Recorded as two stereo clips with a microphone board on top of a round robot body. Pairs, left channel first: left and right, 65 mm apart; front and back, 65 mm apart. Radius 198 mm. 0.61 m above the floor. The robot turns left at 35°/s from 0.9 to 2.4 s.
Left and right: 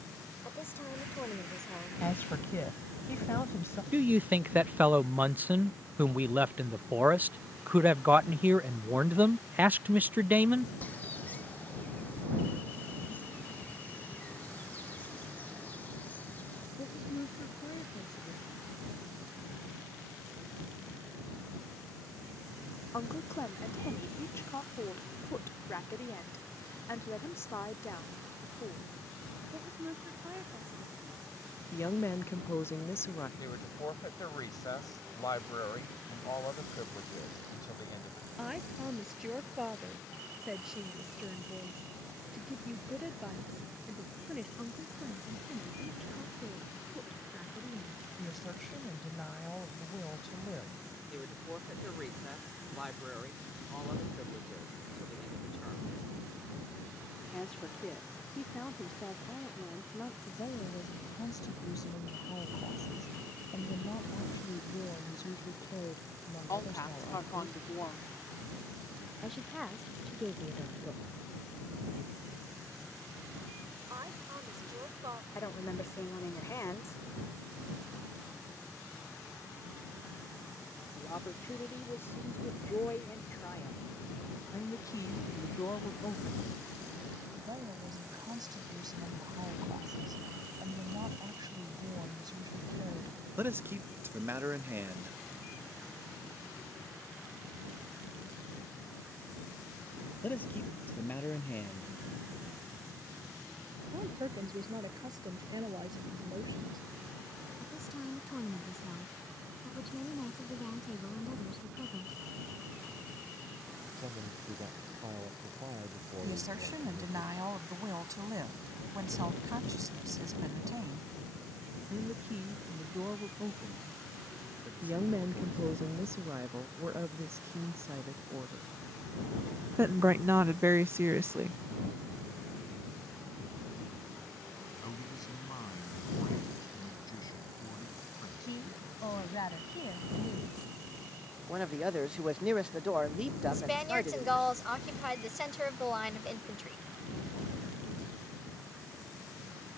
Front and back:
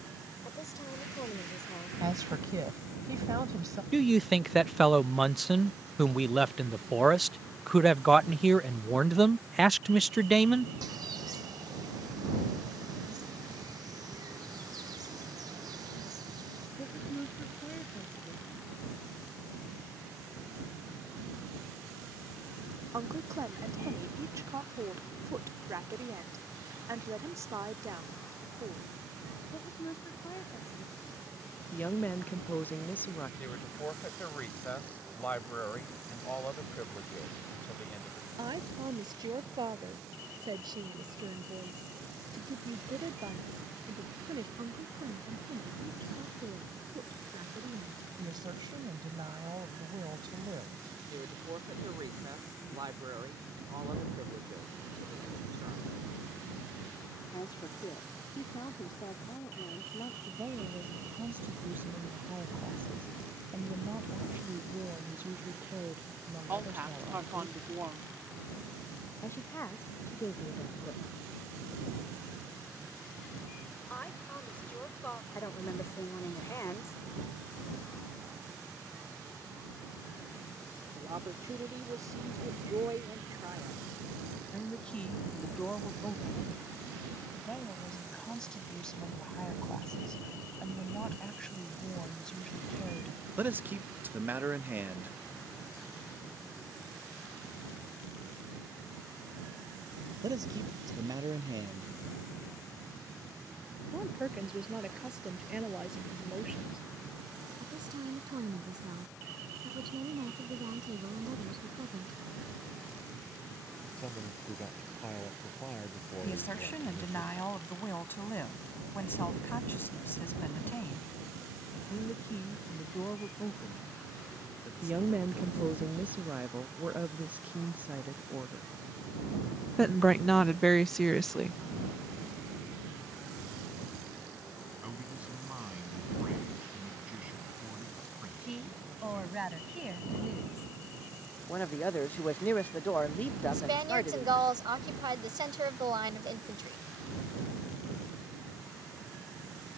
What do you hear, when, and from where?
0.5 s a woman speaking: 35° left; by 1.9 s straight ahead
2.0 s a woman speaking: 160° left; by 3.8 s 145° left
3.9 s a man speaking: 90° right
10.8 s a bird: 155° left
16.8 s a woman speaking: 80° left
22.9 s a woman speaking: 140° left
29.5 s a woman speaking: 35° right
31.7 s a woman speaking: 55° left
33.4 s a woman speaking: 70° left
38.4 s a woman speaking: 175° right
44.6 s a woman speaking: 170° right
48.2 s a woman speaking: straight behind
51.1 s a woman speaking: straight behind
57.3 s a woman speaking: 10° left
60.3 s a woman speaking: 120° left
66.5 s a woman speaking: 125° left
69.2 s a woman speaking: straight ahead
73.9 s a woman speaking: 70° right
75.3 s a woman speaking: 45° left
81.0 s a man speaking: 145° left
84.5 s a man speaking: 70° left
87.3 s a woman speaking: 80° right
93.4 s a man speaking: 130° right
100.2 s a man speaking: 155° left
103.9 s a woman speaking: 100° right
107.6 s a woman speaking: straight behind
114.0 s a man speaking: 70° right
116.2 s a woman speaking: 55° right
121.9 s a man speaking: 35° right
124.8 s a woman speaking: 120° right
129.8 s a woman speaking: 80° right
134.8 s a man speaking: 110° left
138.5 s a woman speaking: 100° left
141.5 s a man speaking: 30° right
143.5 s a woman speaking: straight behind